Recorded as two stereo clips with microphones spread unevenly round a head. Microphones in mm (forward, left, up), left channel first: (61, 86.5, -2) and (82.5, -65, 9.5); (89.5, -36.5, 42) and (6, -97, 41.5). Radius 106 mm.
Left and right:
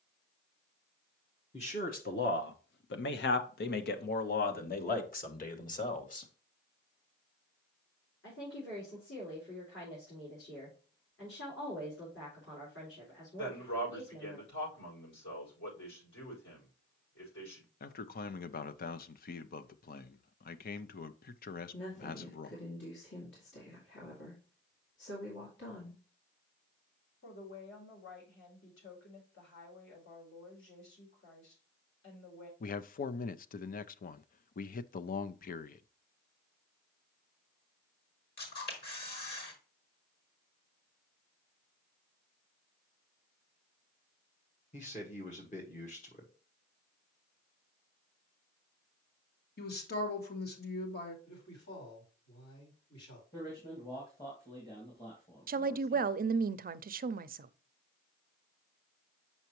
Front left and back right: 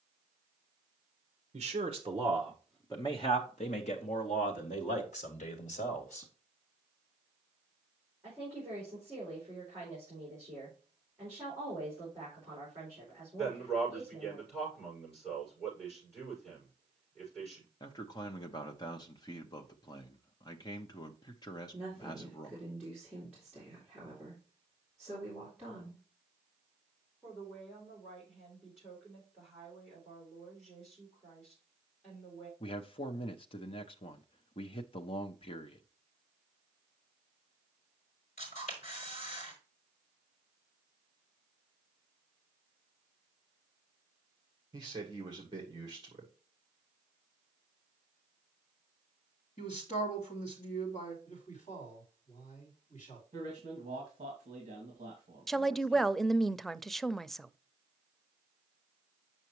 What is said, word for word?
Be sure it's the law, but mayhap they may get more law than they like some day themselves. I thank you very sincerely for your kindness to me this year, and shall always look back upon our friendship as one Then the of robbers peace began to talk among themselves what they should do with him, if they should. After climbing about a thousand feet above the plain, I came to a picturesque mass of Nothing rock. could induce him to stay out, however, so we walked on. For the way on the right hand betokeneth the highway of our Lord Jesu Christ, and the way. We have four minutes to the next one. We hit the long period. He said he was a bit used to it. He was startled from this view by. If we fall, why, we shall. Sir Richmond walked thoughtfully down the platform. Shall I do well in the meantime to show myself?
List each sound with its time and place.
1.5 s a man speaking: 165° left, 1.0 m; by 6.3 s 60° left, 2.5 m
8.2 s a woman speaking: 140° left, 4 m
13.4 s a man speaking: 125° left, 6 m
17.8 s a man speaking: 95° left, 0.7 m
21.7 s a woman speaking: 130° left, 2.5 m
27.2 s a woman speaking: 125° left, 4.5 m
32.6 s a man speaking: 75° left, 0.5 m
38.4 s a camera shutter: 90° left, 4.5 m
44.7 s a man speaking: 155° left, 1.5 m
49.6 s a man speaking: 85° left, 2.5 m
51.2 s a man speaking: 100° left, 5 m
53.3 s a man speaking: 170° left, 2 m
55.5 s a woman speaking: 50° right, 0.6 m